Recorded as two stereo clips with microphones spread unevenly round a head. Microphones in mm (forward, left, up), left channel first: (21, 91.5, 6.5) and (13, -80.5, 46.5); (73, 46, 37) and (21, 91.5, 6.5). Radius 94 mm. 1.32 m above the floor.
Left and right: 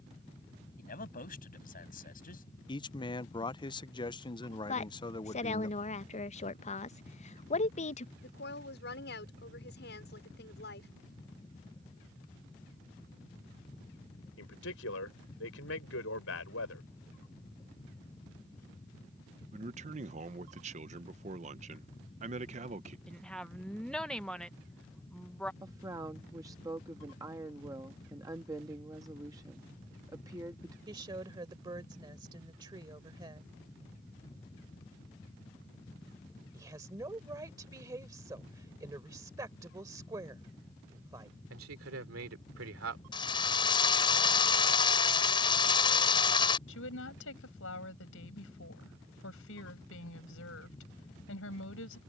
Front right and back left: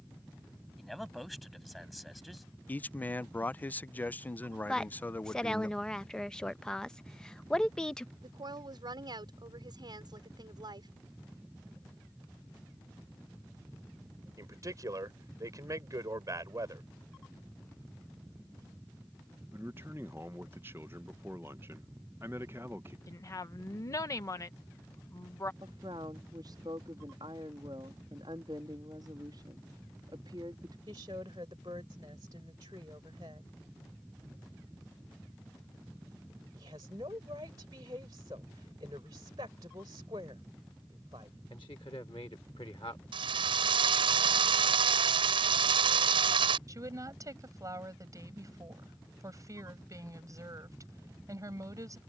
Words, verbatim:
He never boasted of his ancestors. Each man brought his suggestions in writing but, so there would said be Eleanor no... after a short pause, would it be to... The coil was running out over his hands like a thing of life. In particular, they can make good or bad weather. When returning home with the children before luncheon, I met a cavalcade. Didn't have no name on it. Bro a frown which spoke of an iron will and unbending resolution appeared between. He showed her the bird's nest in the tree overhead. He has no right to behave so in a respectable square. Fight. And she could have made it pretty hot. She would not take the flower the day before, for fear of being observed, and her motives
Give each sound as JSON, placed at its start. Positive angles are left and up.
{"t": 0.8, "sound": "a man speaking", "azimuth_deg": 45}
{"t": 2.7, "sound": "a man speaking", "azimuth_deg": 20}
{"t": 4.7, "sound": "a woman speaking", "azimuth_deg": 35}
{"t": 8.2, "sound": "a woman speaking", "azimuth_deg": 120}
{"t": 14.4, "sound": "a man speaking", "azimuth_deg": 100}
{"t": 19.5, "sound": "a man speaking", "azimuth_deg": -145}
{"t": 23.1, "sound": "a woman speaking", "azimuth_deg": 5}
{"t": 25.6, "sound": "a woman speaking", "azimuth_deg": -165}
{"t": 30.9, "sound": "a woman speaking", "azimuth_deg": -160}
{"t": 36.5, "sound": "a woman speaking", "azimuth_deg": -165}
{"t": 41.5, "sound": "a man speaking", "azimuth_deg": -100}
{"t": 43.1, "sound": "a drill", "azimuth_deg": 160}
{"t": 46.7, "sound": "a woman speaking", "azimuth_deg": 100}